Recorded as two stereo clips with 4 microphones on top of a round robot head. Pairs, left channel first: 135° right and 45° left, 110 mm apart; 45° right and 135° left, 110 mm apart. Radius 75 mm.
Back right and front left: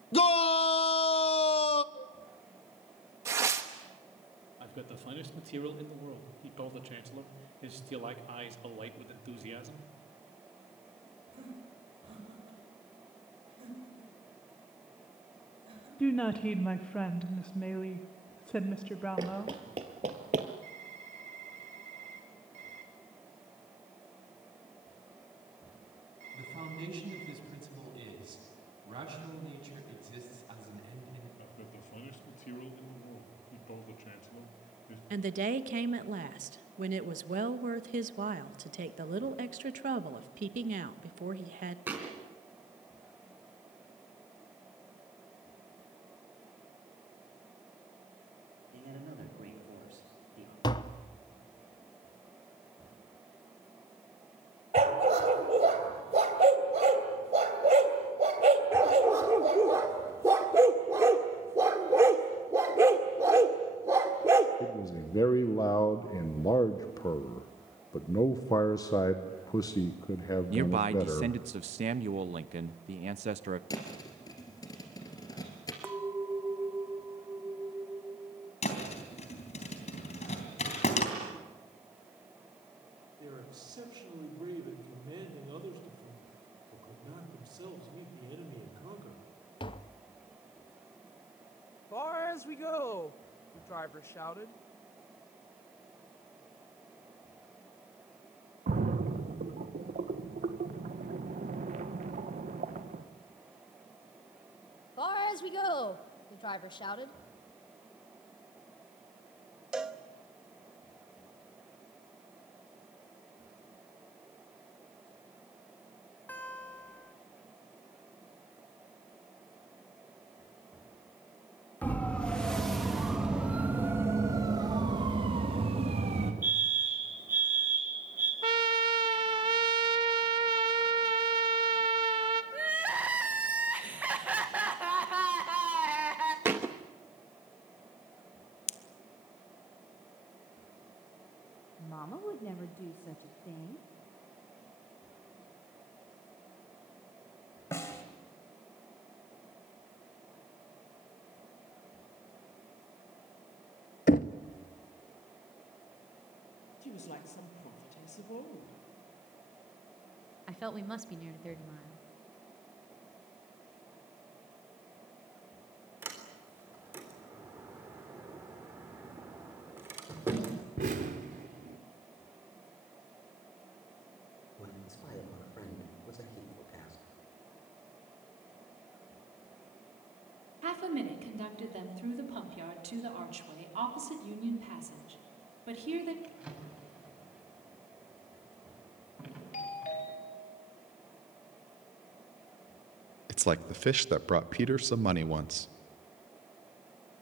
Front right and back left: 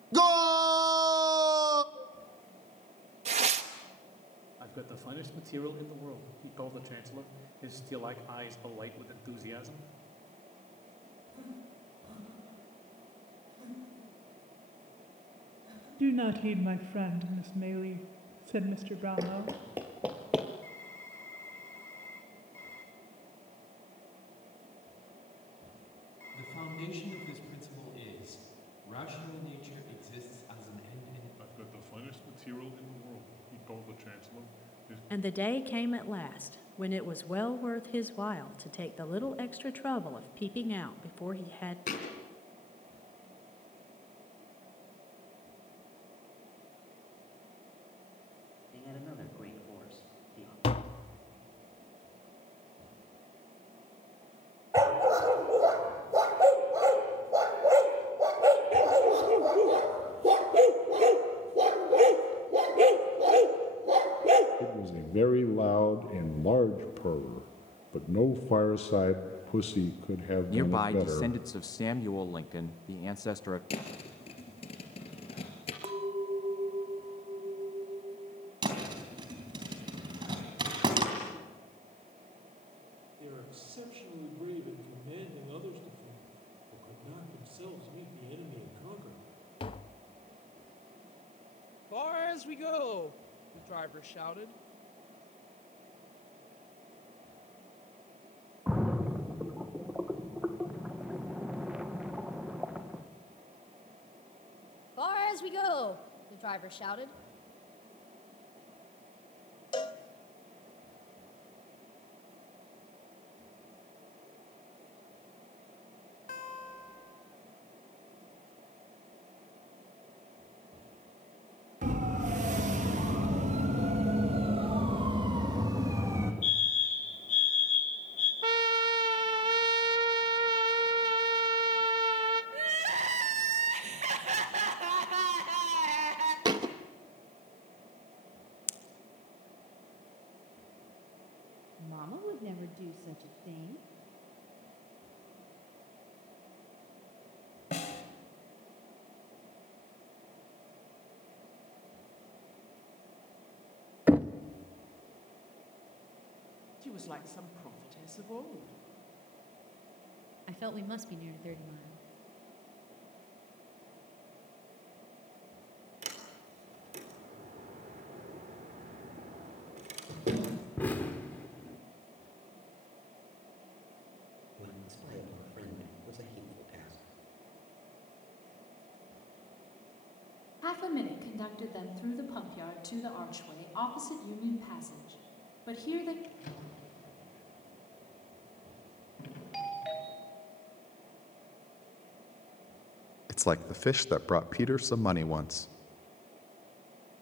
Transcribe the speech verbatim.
Goal! I've got the finest material in the world, he told the Chancellor, his steel-like eyes alight with enthusiasm. Do not heed my friend, Miss Maylie, said Mister Brownlow. The foundation of this principle is, rational nature exists as an end in... I've got the finest material in the world, he told the Chancellor. And the day came at last, when it was well worth his while to take the little extra trouble of peeping out before he had... Yet another great force beyond. It was a very loud and large purr, but no fireside pussy could have nearby done it better. Descendants of Samuel Lincoln, the ancestor of... exceptionally brave and commanding others to follow, but could not themselves meet the enemy and conquer. Far as we go, the driver shouted. Far as we go, the driver shouted. Mama would never do such a thing. She was like some prophetess of old. I felt we must be near the third mile. Half a minute conducted them through the pump yard to the archway opposite Union Passage, but here they... It's like the fish that brought Peter some money once.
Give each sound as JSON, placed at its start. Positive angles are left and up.
{"t": 0.1, "sound": "a shout", "azimuth_deg": -165, "distance_m": 0.8}
{"t": 1.9, "sound": "a flute", "azimuth_deg": -170, "distance_m": 2.0}
{"t": 3.2, "sound": "tearing paper", "azimuth_deg": 110, "distance_m": 1.3}
{"t": 4.6, "sound": "a man speaking", "azimuth_deg": 75, "distance_m": 2.5}
{"t": 11.3, "sound": "laughter", "azimuth_deg": 85, "distance_m": 7.5}
{"t": 16.0, "sound": "a woman speaking", "azimuth_deg": 140, "distance_m": 1.2}
{"t": 19.2, "sound": "running footsteps", "azimuth_deg": 90, "distance_m": 1.8}
{"t": 20.6, "sound": "typing on a keyboard", "azimuth_deg": 30, "distance_m": 4.0}
{"t": 26.3, "sound": "a man speaking", "azimuth_deg": -5, "distance_m": 9.5}
{"t": 31.4, "sound": "a man speaking", "azimuth_deg": -135, "distance_m": 3.0}
{"t": 35.1, "sound": "a woman speaking", "azimuth_deg": 35, "distance_m": 1.3}
{"t": 41.9, "sound": "a thud", "azimuth_deg": -30, "distance_m": 3.5}
{"t": 48.7, "sound": "a man speaking", "azimuth_deg": 40, "distance_m": 3.5}
{"t": 50.6, "sound": "tapping", "azimuth_deg": -85, "distance_m": 0.9}
{"t": 54.7, "sound": "a dog barking", "azimuth_deg": 75, "distance_m": 2.5}
{"t": 58.7, "sound": "a dog barking", "azimuth_deg": 110, "distance_m": 1.9}
{"t": 64.6, "sound": "a man speaking", "azimuth_deg": -80, "distance_m": 1.0}
{"t": 70.5, "sound": "a man speaking", "azimuth_deg": 15, "distance_m": 0.5}
{"t": 73.7, "sound": "a thud", "azimuth_deg": -80, "distance_m": 2.5}
{"t": 75.8, "sound": "a clink", "azimuth_deg": 110, "distance_m": 0.9}
{"t": 78.6, "sound": "a thud", "azimuth_deg": -170, "distance_m": 3.5}
{"t": 83.2, "sound": "a man speaking", "azimuth_deg": 95, "distance_m": 4.0}
{"t": 89.6, "sound": "tapping", "azimuth_deg": -90, "distance_m": 0.6}
{"t": 91.9, "sound": "a woman speaking", "azimuth_deg": -70, "distance_m": 0.5}
{"t": 98.7, "sound": "a splash", "azimuth_deg": 55, "distance_m": 1.7}
{"t": 105.0, "sound": "a woman speaking", "azimuth_deg": -90, "distance_m": 0.8}
{"t": 109.7, "sound": "a cowbell", "azimuth_deg": -35, "distance_m": 0.9}
{"t": 116.3, "sound": "a guitar", "azimuth_deg": -65, "distance_m": 2.0}
{"t": 121.8, "sound": "a siren", "azimuth_deg": 145, "distance_m": 3.5}
{"t": 126.4, "sound": "a fire alarm", "azimuth_deg": -30, "distance_m": 5.0}
{"t": 128.4, "sound": "a trumpet", "azimuth_deg": 90, "distance_m": 0.9}
{"t": 132.5, "sound": "crying", "azimuth_deg": 120, "distance_m": 2.0}
{"t": 136.4, "sound": "a thud", "azimuth_deg": 105, "distance_m": 0.9}
{"t": 138.7, "sound": "a pop", "azimuth_deg": -115, "distance_m": 0.7}
{"t": 141.8, "sound": "a woman speaking", "azimuth_deg": 150, "distance_m": 1.3}
{"t": 147.7, "sound": "a snare drum", "azimuth_deg": -70, "distance_m": 2.5}
{"t": 154.1, "sound": "knocking", "azimuth_deg": -145, "distance_m": 0.6}
{"t": 156.8, "sound": "a woman speaking", "azimuth_deg": -125, "distance_m": 3.0}
{"t": 160.5, "sound": "a woman speaking", "azimuth_deg": 125, "distance_m": 1.3}
{"t": 166.0, "sound": "a sliding door", "azimuth_deg": 115, "distance_m": 3.5}
{"t": 170.8, "sound": "an explosion", "azimuth_deg": 35, "distance_m": 2.0}
{"t": 174.6, "sound": "a man speaking", "azimuth_deg": 160, "distance_m": 5.5}
{"t": 180.6, "sound": "a woman speaking", "azimuth_deg": 15, "distance_m": 4.5}
{"t": 186.2, "sound": "a drawer", "azimuth_deg": -35, "distance_m": 7.0}
{"t": 189.5, "sound": "a doorbell", "azimuth_deg": -135, "distance_m": 5.5}
{"t": 193.3, "sound": "a man speaking", "azimuth_deg": 25, "distance_m": 0.7}